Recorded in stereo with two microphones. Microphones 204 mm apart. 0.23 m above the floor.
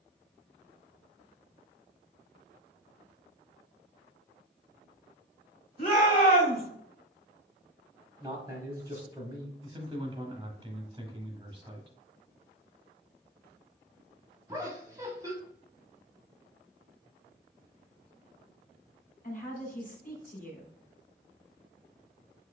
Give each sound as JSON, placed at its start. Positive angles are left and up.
{"t": 5.8, "sound": "a shout", "side_deg": 35, "distance_m": 1.7}
{"t": 8.2, "sound": "a man speaking", "side_deg": -20, "distance_m": 1.4}
{"t": 9.6, "sound": "a man speaking", "side_deg": -25, "distance_m": 1.0}
{"t": 14.5, "sound": "laughter", "side_deg": -15, "distance_m": 1.5}
{"t": 19.2, "sound": "a woman speaking", "side_deg": 45, "distance_m": 1.9}